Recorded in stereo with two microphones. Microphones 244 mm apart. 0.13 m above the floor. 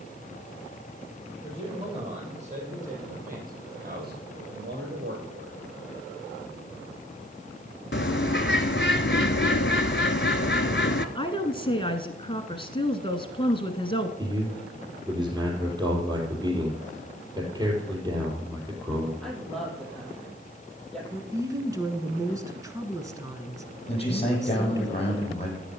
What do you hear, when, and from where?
1.4 s a man speaking: 20° right (ahead or behind), 5.5 m; by 5.6 s 55° right (ahead or behind), 3.5 m
7.9 s a bird: 55° left (ahead or behind), 0.9 m
11.2 s a woman speaking: 25° left (ahead or behind), 1.1 m
14.2 s a man speaking: 20° right (ahead or behind), 3.5 m
19.2 s a woman speaking: centre (ahead or behind), 5 m
21.1 s a woman speaking: 15° right (ahead or behind), 1.5 m
23.9 s a man speaking: 25° left (ahead or behind), 5 m